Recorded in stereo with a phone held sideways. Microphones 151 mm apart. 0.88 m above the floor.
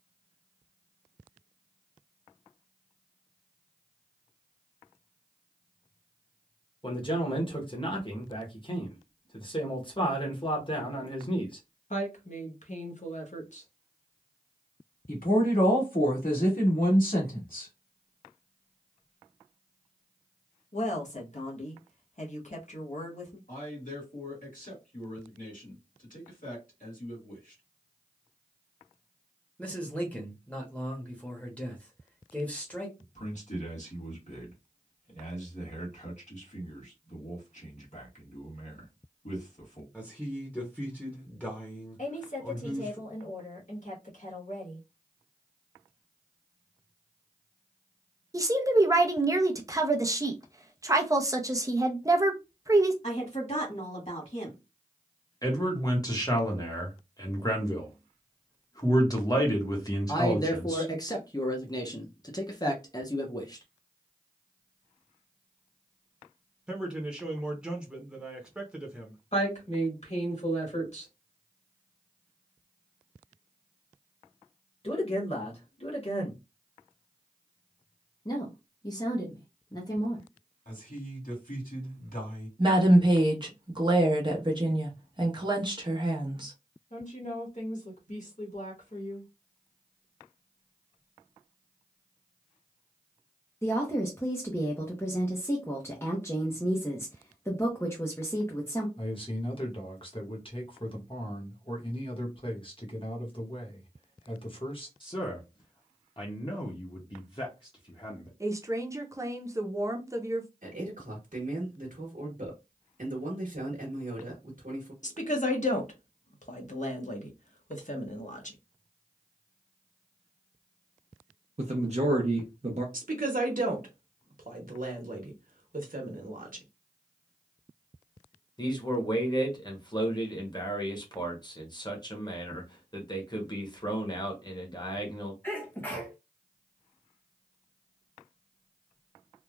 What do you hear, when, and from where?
6.8 s a man speaking: 35° left (ahead or behind), 0.9 m
11.9 s a woman speaking: 55° left (ahead or behind), 0.7 m
15.1 s a woman speaking: 70° left (ahead or behind), 1.6 m
20.7 s a woman speaking: 50° left (ahead or behind), 1.0 m
23.5 s a man speaking: 65° left (ahead or behind), 1.9 m
29.6 s a man speaking: 10° left (ahead or behind), 0.9 m
33.0 s a man speaking: 50° left (ahead or behind), 1.5 m
39.9 s a man speaking: 10° left (ahead or behind), 0.7 m
42.0 s a woman speaking: 55° left (ahead or behind), 1.2 m
48.3 s a woman speaking: 20° right (ahead or behind), 0.6 m
53.0 s a woman speaking: 50° left (ahead or behind), 1.8 m
55.4 s a man speaking: 25° left (ahead or behind), 1.0 m
60.1 s a man speaking: 25° left (ahead or behind), 0.6 m
66.7 s a man speaking: 5° right (ahead or behind), 0.6 m
69.3 s a woman speaking: 50° left (ahead or behind), 1.7 m
74.8 s a man speaking: 40° left (ahead or behind), 1.1 m
78.2 s a woman speaking: 25° left (ahead or behind), 0.7 m
80.7 s a man speaking: 65° left (ahead or behind), 1.9 m
82.6 s a woman speaking: 30° right (ahead or behind), 1.0 m
86.9 s a woman speaking: 55° left (ahead or behind), 1.2 m
93.6 s a woman speaking: 15° left (ahead or behind), 0.6 m
99.0 s a man speaking: 35° left (ahead or behind), 1.0 m
105.0 s a man speaking: 35° left (ahead or behind), 0.6 m
108.4 s a woman speaking: 20° right (ahead or behind), 0.6 m
110.6 s a man speaking: 60° right (ahead or behind), 1.0 m
115.0 s a woman speaking: 55° left (ahead or behind), 0.8 m
121.6 s a man speaking: 45° right (ahead or behind), 0.6 m
122.9 s a woman speaking: 65° right (ahead or behind), 0.9 m
128.6 s a man speaking: 30° left (ahead or behind), 0.9 m
135.4 s a sneeze: 10° left (ahead or behind), 1.2 m